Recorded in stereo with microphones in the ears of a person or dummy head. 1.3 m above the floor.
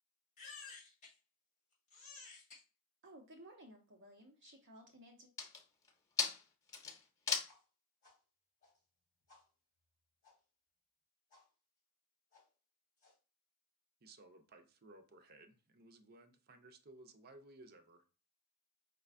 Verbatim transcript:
Oh, good morning, Uncle William, she called in answer. He saw the pipe throw up her head and was glad to find her still as lively as ever.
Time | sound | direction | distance
0.4 | a baby crying | 40° left (ahead or behind) | 1.9 m
3.0 | a woman speaking | 60° right (ahead or behind) | 0.8 m
5.4 | a door slam | 20° left (ahead or behind) | 0.8 m
7.5 | a whoosh | 35° left (ahead or behind) | 2.5 m
14.0 | a man speaking | 50° right (ahead or behind) | 0.5 m